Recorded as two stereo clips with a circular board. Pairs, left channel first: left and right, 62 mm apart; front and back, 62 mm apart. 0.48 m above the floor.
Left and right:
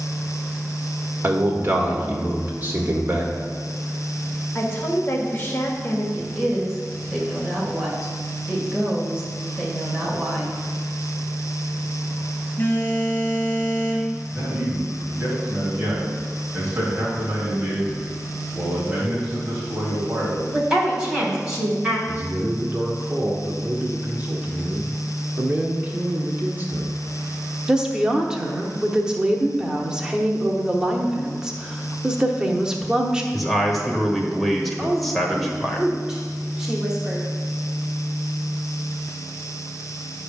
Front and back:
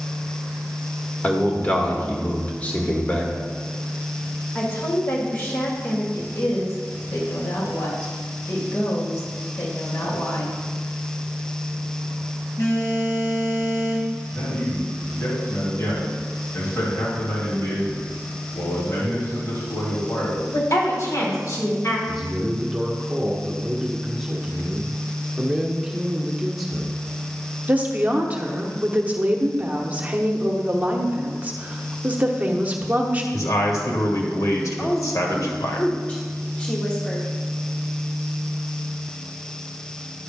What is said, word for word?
I won't die, he moved, sinking back. I tell you that you shan't, and if it is, they know not what. It goes, they know not why. Now you left me again and spent half the night in the atrium, while a magnificent display of fireworks. With every chance that she is acting. As he entered the dark hall that led to the consulting room, a man came against him. Just beyond her, with its laden boughs hanging over the line fence, was the famous plum tree. His eyes literally blazed with oh, savage fire. She whispered.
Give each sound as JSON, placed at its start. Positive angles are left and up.
{"t": 1.2, "sound": "a man speaking", "azimuth_deg": -55, "distance_m": 1.7}
{"t": 4.5, "sound": "a woman speaking", "azimuth_deg": 35, "distance_m": 1.8}
{"t": 6.1, "sound": "a woman speaking", "azimuth_deg": -10, "distance_m": 2.5}
{"t": 12.6, "sound": "a phone buzzing", "azimuth_deg": 35, "distance_m": 2.5}
{"t": 14.3, "sound": "a man speaking", "azimuth_deg": -15, "distance_m": 2.5}
{"t": 20.5, "sound": "a woman speaking", "azimuth_deg": -15, "distance_m": 3.5}
{"t": 22.1, "sound": "a man speaking", "azimuth_deg": -100, "distance_m": 1.5}
{"t": 27.7, "sound": "a woman speaking", "azimuth_deg": -155, "distance_m": 1.0}
{"t": 33.3, "sound": "a man speaking", "azimuth_deg": 0, "distance_m": 1.5}
{"t": 34.8, "sound": "a woman speaking", "azimuth_deg": -20, "distance_m": 1.3}